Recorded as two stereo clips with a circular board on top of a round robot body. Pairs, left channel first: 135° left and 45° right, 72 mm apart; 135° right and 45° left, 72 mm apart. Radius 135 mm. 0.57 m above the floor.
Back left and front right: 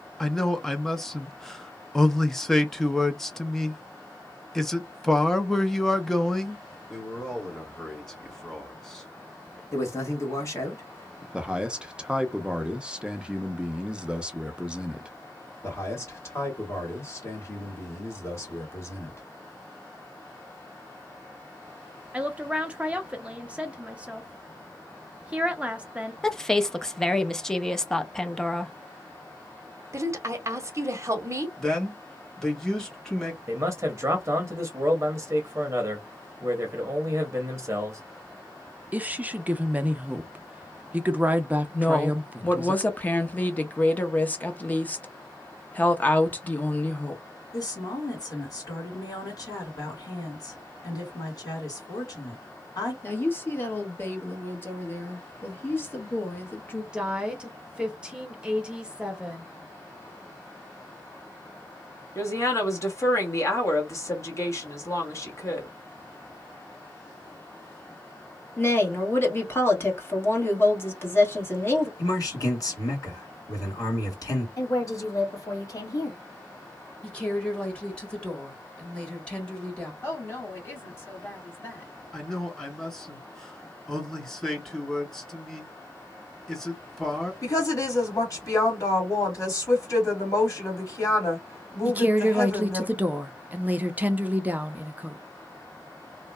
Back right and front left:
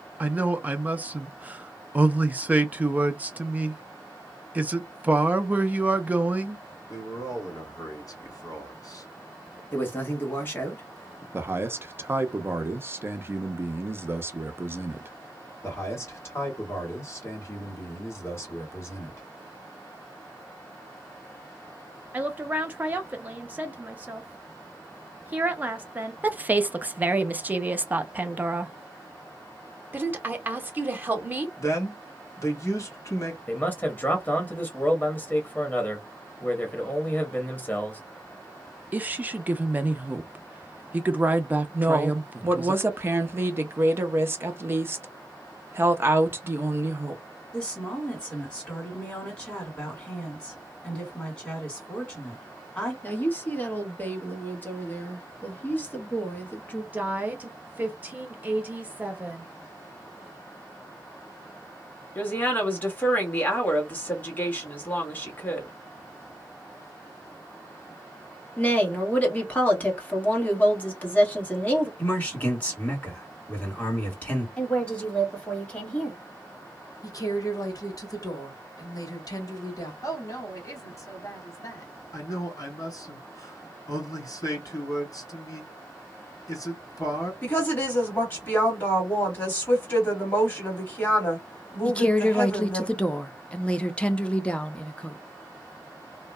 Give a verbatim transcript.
I know I mustn't only say two words to me. Is it far where you are going? We were all in a hurry to be frogs. There was nothing to wash out? The highest type of artist and human being is thus represented. The highest type of artist and human being is thus represented. I looked around triumphantly and said to myself, here at last, then. That face looks very mischievous, thought Pandora. Didn't I ask you to help me? Then, they used to make... They must have dropped onto this world by mistake for another, where there could only have been themselves. If she should give him any hope, he could ride back no, triumphant. What was apparently the greater risk, at least, held out the only hope. This small incident started me on a chat about hands, and if my chat is fortunate, I... Now you see that old babe in the woods over there? Well, he's the boy that drew... Died fifteen eighty-seven. Josiana was deferring the hour of the subjugation as long as she could. Nay, nor would it be politic for one who holds his possessions in England. He marched against Mecca with an army of ten... And where did you live before you came here? He carried her lightly to the door and laid her tenderly down. Oh no, it isn't so bad as that. I know I mustn't only say two words to me. Is it far? Because it is as much beyond our want, as swifter than the motion of the Kiana. He carried her lightly to the door and laid her tenderly down in a coat.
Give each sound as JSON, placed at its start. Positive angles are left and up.
{"t": 0.2, "sound": "a man speaking", "azimuth_deg": 60, "distance_m": 0.6}
{"t": 6.9, "sound": "a man speaking", "azimuth_deg": -145, "distance_m": 1.9}
{"t": 9.7, "sound": "a man speaking", "azimuth_deg": 170, "distance_m": 1.4}
{"t": 11.3, "sound": "a man speaking", "azimuth_deg": 20, "distance_m": 0.6}
{"t": 15.6, "sound": "a man speaking", "azimuth_deg": 180, "distance_m": 1.7}
{"t": 22.1, "sound": "a woman speaking", "azimuth_deg": 10, "distance_m": 0.6}
{"t": 26.2, "sound": "a woman speaking", "azimuth_deg": 60, "distance_m": 0.6}
{"t": 29.9, "sound": "a woman speaking", "azimuth_deg": -10, "distance_m": 0.9}
{"t": 31.6, "sound": "a man speaking", "azimuth_deg": -145, "distance_m": 1.5}
{"t": 33.5, "sound": "a man speaking", "azimuth_deg": -75, "distance_m": 0.9}
{"t": 38.9, "sound": "a woman speaking", "azimuth_deg": 0, "distance_m": 0.6}
{"t": 41.7, "sound": "a woman speaking", "azimuth_deg": 80, "distance_m": 0.7}
{"t": 47.5, "sound": "a woman speaking", "azimuth_deg": 160, "distance_m": 1.8}
{"t": 53.0, "sound": "a woman speaking", "azimuth_deg": 175, "distance_m": 1.1}
{"t": 56.9, "sound": "a woman speaking", "azimuth_deg": 15, "distance_m": 1.1}
{"t": 62.1, "sound": "a woman speaking", "azimuth_deg": 165, "distance_m": 1.5}
{"t": 68.6, "sound": "a woman speaking", "azimuth_deg": 170, "distance_m": 1.4}
{"t": 72.0, "sound": "a man speaking", "azimuth_deg": 160, "distance_m": 1.9}
{"t": 74.6, "sound": "a woman speaking", "azimuth_deg": 155, "distance_m": 1.6}
{"t": 77.0, "sound": "a woman speaking", "azimuth_deg": -150, "distance_m": 1.5}
{"t": 80.0, "sound": "a woman speaking", "azimuth_deg": -175, "distance_m": 1.8}
{"t": 82.1, "sound": "a man speaking", "azimuth_deg": -145, "distance_m": 2.0}
{"t": 87.4, "sound": "a woman speaking", "azimuth_deg": 170, "distance_m": 2.0}
{"t": 91.8, "sound": "a woman speaking", "azimuth_deg": -80, "distance_m": 0.6}